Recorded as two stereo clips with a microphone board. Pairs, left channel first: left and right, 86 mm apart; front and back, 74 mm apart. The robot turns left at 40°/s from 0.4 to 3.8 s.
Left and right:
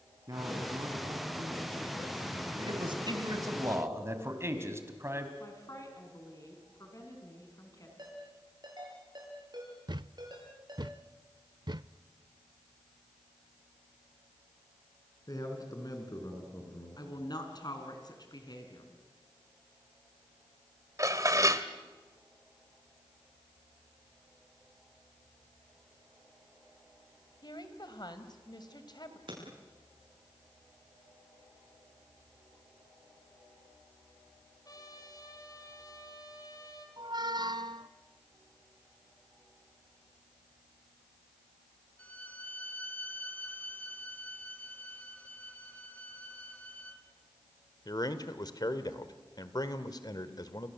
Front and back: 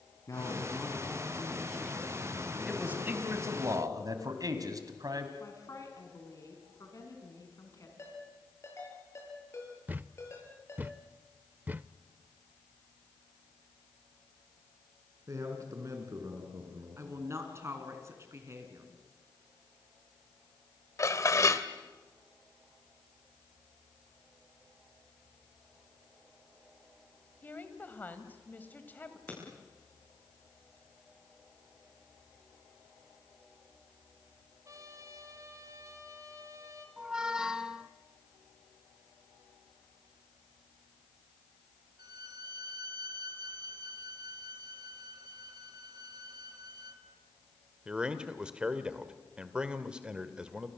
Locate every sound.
0.3 s a man speaking: 45° right, 3 m; by 3.7 s 175° right, 3 m
2.7 s a man speaking: 100° right, 3 m; by 5.3 s 150° right, 3 m
5.4 s a woman speaking: 40° left, 5.5 m
8.0 s a ringtone: 55° right, 7.5 m
9.9 s a thud: 115° right, 0.5 m
15.3 s a man speaking: 135° left, 5 m
17.0 s a woman speaking: 125° left, 4 m
21.0 s dishes clattering: 45° right, 1.3 m
27.4 s a woman speaking: 65° left, 2.5 m
29.3 s breaking glass: 75° right, 9.5 m
34.6 s a trumpet: 135° left, 2.5 m
37.0 s a squeak: 105° right, 0.8 m
42.0 s a violin: 160° left, 1.8 m
47.9 s a man speaking: 105° left, 1.7 m